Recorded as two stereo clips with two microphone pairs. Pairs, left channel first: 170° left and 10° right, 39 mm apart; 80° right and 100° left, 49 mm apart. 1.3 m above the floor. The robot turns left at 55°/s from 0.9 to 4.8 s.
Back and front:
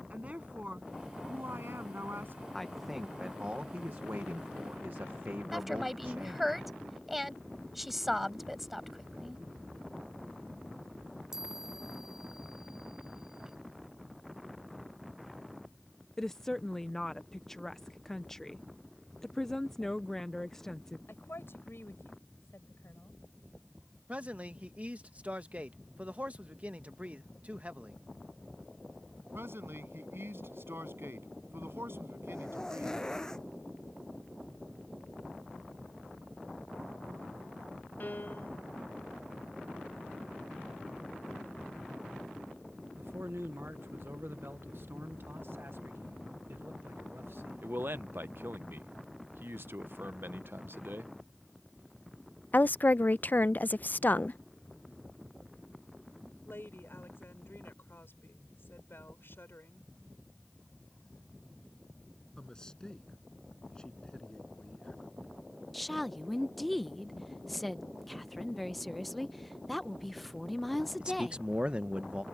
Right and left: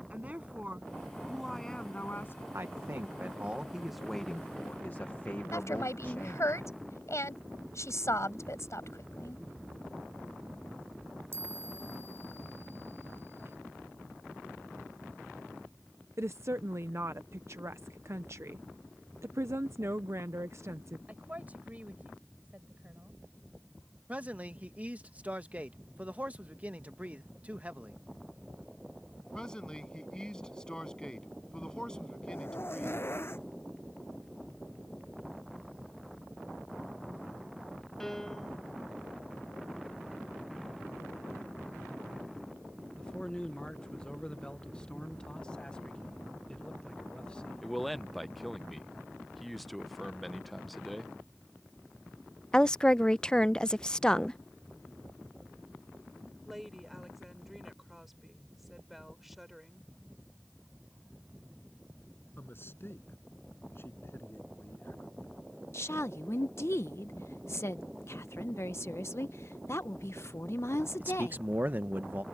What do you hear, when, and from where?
0.1 s a woman speaking: 40° left; by 2.4 s 45° right
2.5 s a man speaking: 90° left; by 6.5 s 30° right
5.5 s a woman speaking: 95° right
11.3 s a chime: 65° left
16.2 s a woman speaking: 90° left
21.1 s a woman speaking: 160° left
24.1 s a man speaking: 40° left
29.3 s a man speaking: 5° right
32.2 s a zipper: 115° right
38.0 s a piano: 160° right
43.0 s a man speaking: 5° right
47.6 s a man speaking: 10° left
52.5 s a woman speaking: 155° right
56.5 s a woman speaking: 175° right
62.4 s a man speaking: 120° right
65.7 s a woman speaking: 105° right
71.0 s a man speaking: 50° left